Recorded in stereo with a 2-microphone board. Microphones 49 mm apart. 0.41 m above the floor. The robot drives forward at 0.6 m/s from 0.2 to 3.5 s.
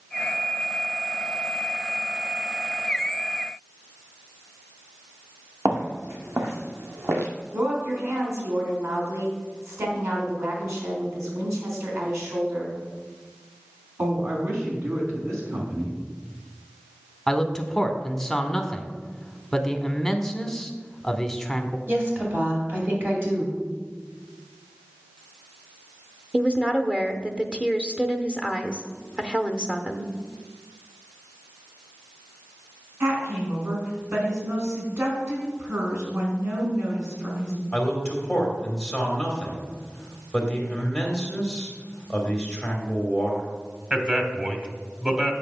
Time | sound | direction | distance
5.7 | footsteps | 80° right | 2.5 m
7.5 | a woman speaking | 70° right (ahead or behind) | 3.5 m
14.0 | a man speaking | 70° right (ahead or behind) | 3 m
17.3 | a man speaking | 10° left (ahead or behind) | 0.8 m
21.9 | a woman speaking | 45° right (ahead or behind) | 2.5 m
26.3 | a woman speaking | 20° right (ahead or behind) | 0.7 m
33.0 | a woman speaking | 65° right (ahead or behind) | 4 m
37.7 | a man speaking | 10° left (ahead or behind) | 2 m
43.9 | a man speaking | 20° right (ahead or behind) | 1.1 m